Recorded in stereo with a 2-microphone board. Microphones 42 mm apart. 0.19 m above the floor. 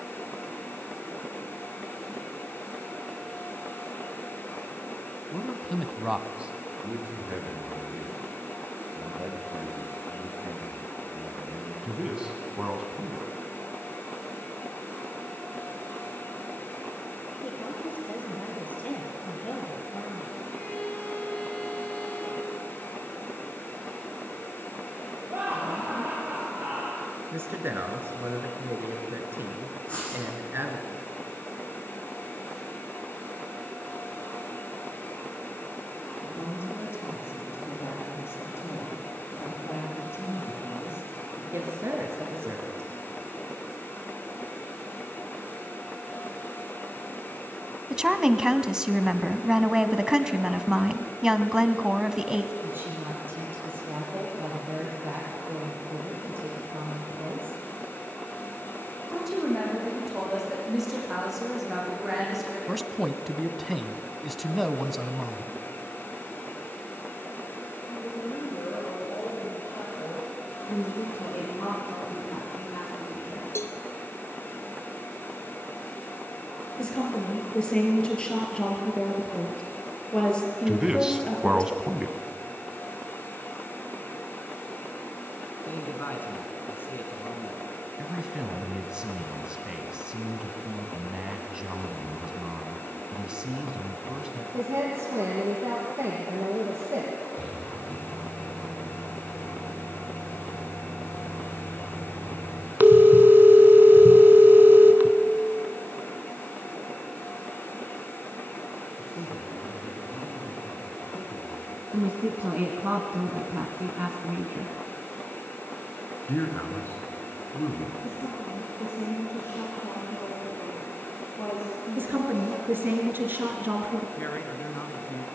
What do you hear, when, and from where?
5.3 s a man speaking: 30° left (ahead or behind), 1.2 m; by 6.5 s 30° right (ahead or behind), 1.1 m
6.8 s a man speaking: 50° right (ahead or behind), 4 m
11.8 s a man speaking: 20° right (ahead or behind), 1.6 m
17.4 s a woman speaking: 35° left (ahead or behind), 3.5 m
20.5 s a violin: 35° left (ahead or behind), 4 m
25.3 s laughter: 50° right (ahead or behind), 5 m
27.3 s a man speaking: 55° right (ahead or behind), 2.5 m
29.9 s writing: 35° left (ahead or behind), 8 m
36.2 s a woman speaking: 60° left (ahead or behind), 5 m
41.5 s a woman speaking: 65° right (ahead or behind), 3.5 m
47.9 s a woman speaking: 15° right (ahead or behind), 1.1 m
52.6 s a woman speaking: 50° right (ahead or behind), 6 m
59.1 s a woman speaking: centre (ahead or behind), 8 m
62.7 s a man speaking: centre (ahead or behind), 1.0 m
67.9 s a woman speaking: 70° left (ahead or behind), 6 m
70.7 s a woman speaking: 65° left (ahead or behind), 9.5 m
73.5 s a cowbell: 80° left, 1.2 m
76.8 s a woman speaking: 25° left (ahead or behind), 3 m
80.7 s a man speaking: 15° right (ahead or behind), 1.1 m
85.7 s a man speaking: 50° left (ahead or behind), 2 m
88.0 s a man speaking: 20° right (ahead or behind), 1.7 m
94.5 s a woman speaking: 70° right (ahead or behind), 4 m
97.4 s a microwave: 55° left (ahead or behind), 7.5 m
102.8 s a phone ringing: 50° right (ahead or behind), 0.9 m
109.0 s a man speaking: 45° left (ahead or behind), 6 m
111.9 s a woman speaking: 45° right (ahead or behind), 1.7 m
116.3 s a man speaking: 55° left (ahead or behind), 2.5 m
118.0 s a woman speaking: 70° left (ahead or behind), 4.5 m
122.0 s a woman speaking: 50° right (ahead or behind), 2.5 m
124.2 s a woman speaking: 50° left (ahead or behind), 2 m